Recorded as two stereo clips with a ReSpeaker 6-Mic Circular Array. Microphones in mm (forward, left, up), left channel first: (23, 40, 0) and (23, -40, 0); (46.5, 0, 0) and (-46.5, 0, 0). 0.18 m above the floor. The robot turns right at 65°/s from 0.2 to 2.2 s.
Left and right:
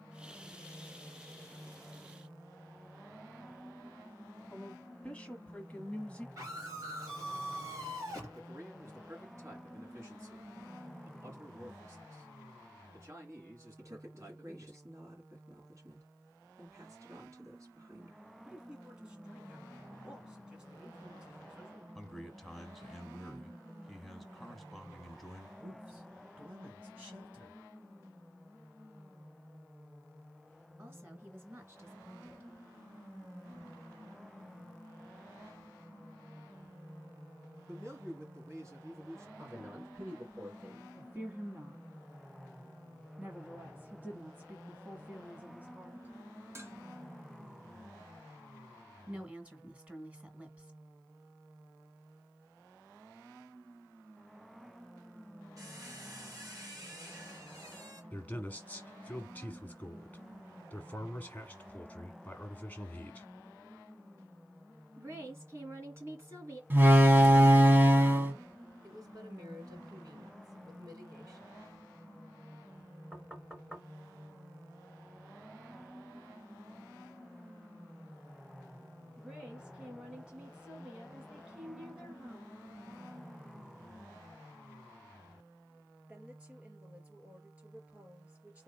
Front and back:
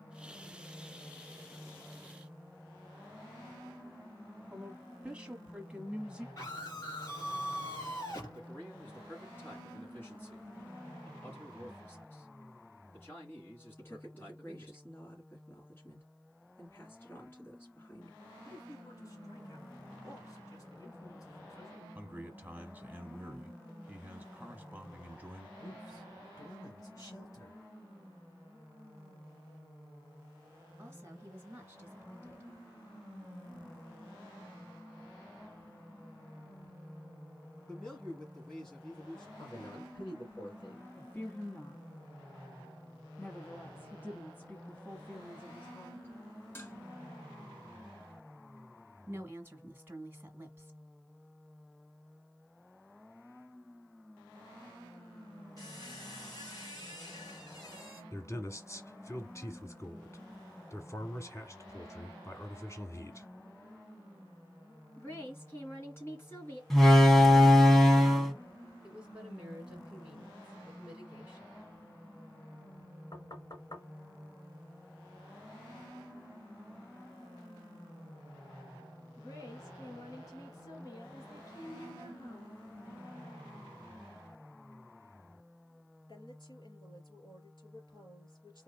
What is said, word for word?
Official breaking music. The Korean is the perfect type of inefficiency, utter worthlessness. The Chinese is the perfect type of inefficiency. He took it with a gracious nod of acknowledgement and passed it on to those behind him. If he were to strike out, or suggest the influence of professional... Hungry at times and weary, he has corresponding enjoyment. Roofs, dwellings, shelter. Also, he was much disappointed. Familiar with the ways of evolution. Avenant, pity the poor thing. Fear him not. Nevertheless, he did not speak the full feelings of his heart. No answer from the sternly set lips. Their dentists filled teeth with gold. Their farmers hatched poultry by artificial heat. Grace came running to meet Sylvie. It was but a marriage of convenience, with mitigation. Grace came running to meet Sylvia as they came near their home. Then the two invalids were ordered to repose, which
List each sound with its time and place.
4.5 s a woman speaking: 125° left, 1.2 m
6.4 s a scream: 50° right, 3 m
8.3 s a man speaking: 60° right, 2.5 m
13.8 s a woman speaking: 60° right, 2.5 m
18.4 s a man speaking: 20° right, 2 m
21.9 s a man speaking: straight behind, 1.0 m
25.6 s a man speaking: 30° right, 2.5 m
30.8 s a woman speaking: 130° right, 2 m
37.7 s a man speaking: 75° right, 2 m
39.4 s a man speaking: 35° right, 2.5 m
41.0 s a woman speaking: 50° right, 1.2 m
46.5 s dishes clattering: 55° right, 1.1 m
49.1 s a woman speaking: 145° right, 1.4 m
55.6 s a squeak: 45° right, 3 m
58.1 s a man speaking: 30° left, 1.3 m
65.0 s a woman speaking: 55° right, 2.5 m
66.7 s a door slam: 85° right, 1.1 m
68.8 s a woman speaking: 100° right, 2.0 m
73.1 s knocking: 15° right, 1.6 m
79.2 s a woman speaking: 20° right, 1.5 m
86.1 s a woman speaking: 25° right, 3 m